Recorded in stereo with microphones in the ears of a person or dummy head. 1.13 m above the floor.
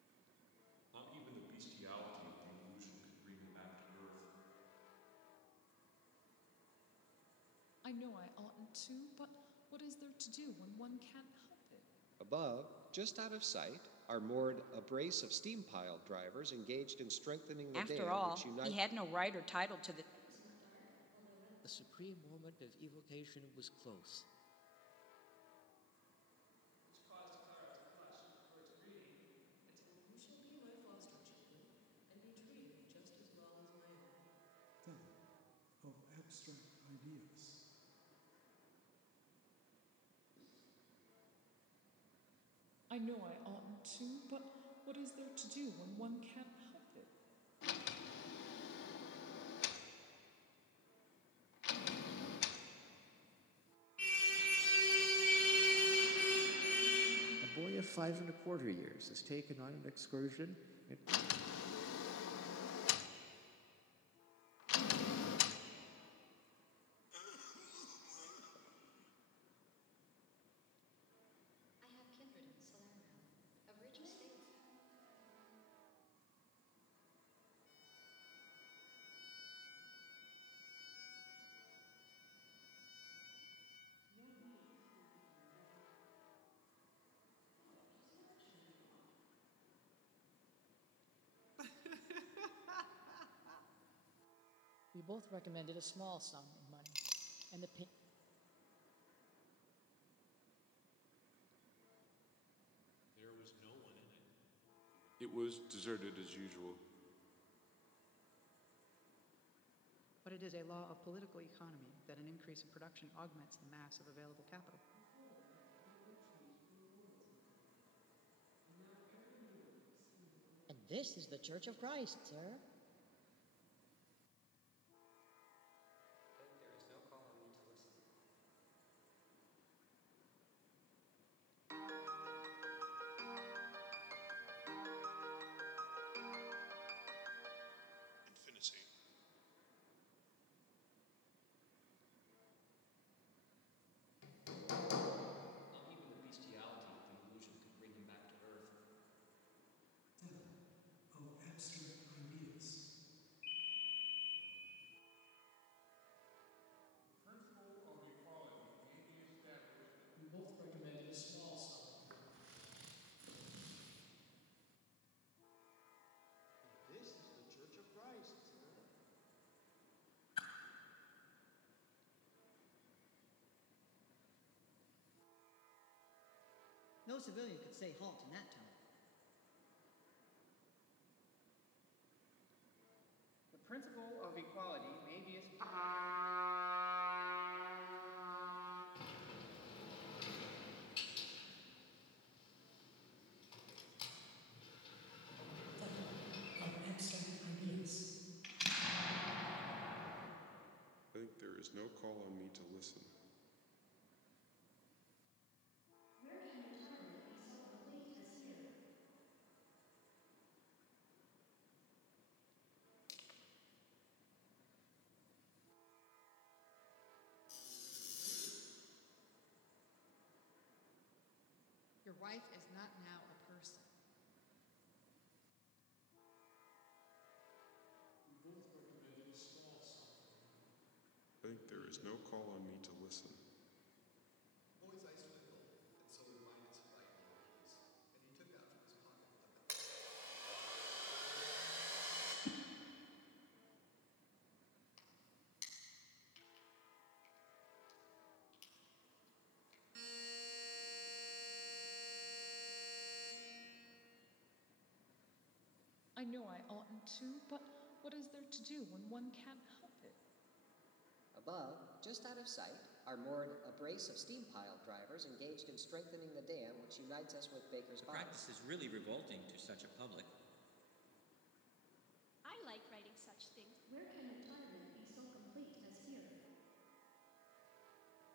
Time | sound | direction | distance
0.9 | a man speaking | 75° right (ahead or behind) | 3 m
7.8 | a woman speaking | 70° left (ahead or behind) | 1.0 m
12.2 | a man speaking | 40° right (ahead or behind) | 0.6 m
17.7 | a woman speaking | centre (ahead or behind) | 0.5 m
20.1 | a woman speaking | 45° right (ahead or behind) | 5.5 m
21.6 | a man speaking | 25° left (ahead or behind) | 0.6 m
26.8 | a woman speaking | 70° right (ahead or behind) | 6.5 m
30.0 | a woman speaking | 75° left (ahead or behind) | 4 m
34.8 | a man speaking | 55° right (ahead or behind) | 1.2 m
40.4 | writing | 20° left (ahead or behind) | 8.5 m
42.9 | a woman speaking | 35° right (ahead or behind) | 1.5 m
47.6 | a sliding door | 60° left (ahead or behind) | 1.0 m
54.0 | a car horn | 10° left (ahead or behind) | 7 m
57.4 | a man speaking | 15° right (ahead or behind) | 0.6 m
61.1 | a sliding door | 75° left (ahead or behind) | 0.8 m
67.1 | a cough | 45° left (ahead or behind) | 1.1 m
71.8 | a woman speaking | centre (ahead or behind) | 5 m
74.0 | a child speaking | 50° left (ahead or behind) | 4.5 m
77.7 | a violin | 75° left (ahead or behind) | 4 m
84.1 | a woman speaking | 35° right (ahead or behind) | 3.5 m
87.6 | a woman speaking | 30° left (ahead or behind) | 8.5 m
91.6 | laughter | 80° right | 1.1 m
94.9 | a man speaking | 15° right (ahead or behind) | 0.5 m
96.8 | a clink | 5° right (ahead or behind) | 1.1 m
103.2 | a man speaking | 50° left (ahead or behind) | 2.5 m
105.2 | a man speaking | centre (ahead or behind) | 0.8 m
110.2 | a man speaking | 10° left (ahead or behind) | 0.8 m
114.9 | a woman speaking | 65° right (ahead or behind) | 8.5 m
120.7 | a man speaking | 30° right (ahead or behind) | 0.8 m
126.4 | a man speaking | 5° left (ahead or behind) | 4 m
131.7 | a piano | 15° right (ahead or behind) | 0.6 m
138.3 | a man speaking | 45° right (ahead or behind) | 1.1 m
144.2 | hammering | 90° left | 2.5 m
145.7 | a man speaking | 55° left (ahead or behind) | 3.5 m
150.2 | a man speaking | 60° left (ahead or behind) | 9 m
153.4 | a ringtone | 50° left (ahead or behind) | 5 m
157.1 | a man speaking | 25° right (ahead or behind) | 5.5 m
160.2 | a man speaking | 80° left | 4 m
162.0 | footsteps | 65° right (ahead or behind) | 3 m
166.6 | a man speaking | 20° left (ahead or behind) | 4 m
170.4 | a whoosh | 35° left (ahead or behind) | 1.9 m
177.1 | a man speaking | 55° left (ahead or behind) | 0.9 m
183.5 | a man speaking | 10° left (ahead or behind) | 2.5 m
185.6 | a trumpet | 15° right (ahead or behind) | 2 m
188.9 | a sliding door | 30° left (ahead or behind) | 2.5 m
195.8 | a man speaking | 30° right (ahead or behind) | 5 m
198.4 | an explosion | centre (ahead or behind) | 4 m
201.1 | a man speaking | 45° right (ahead or behind) | 1.0 m
206.2 | a woman speaking | 50° left (ahead or behind) | 6.5 m
213.1 | crushing | 20° left (ahead or behind) | 1.8 m
217.5 | a zipper | 40° left (ahead or behind) | 3.5 m
222.1 | a woman speaking | 50° left (ahead or behind) | 1.2 m
228.3 | a man speaking | 70° left (ahead or behind) | 3 m
231.4 | a man speaking | 70° left (ahead or behind) | 1.3 m
234.7 | a man speaking | 85° left | 5.5 m
239.7 | a blender | 15° right (ahead or behind) | 4.5 m
242.4 | a whoosh | 50° left (ahead or behind) | 1.2 m
245.0 | a crack | 40° left (ahead or behind) | 4 m
249.9 | a buzzer | 60° right (ahead or behind) | 4.5 m
256.2 | a woman speaking | 5° left (ahead or behind) | 1.2 m
261.3 | a man speaking | 20° right (ahead or behind) | 1.3 m
268.0 | a man speaking | 50° right (ahead or behind) | 1.2 m
272.4 | a woman speaking | 5° left (ahead or behind) | 1.3 m
273.9 | a woman speaking | 65° right (ahead or behind) | 2.5 m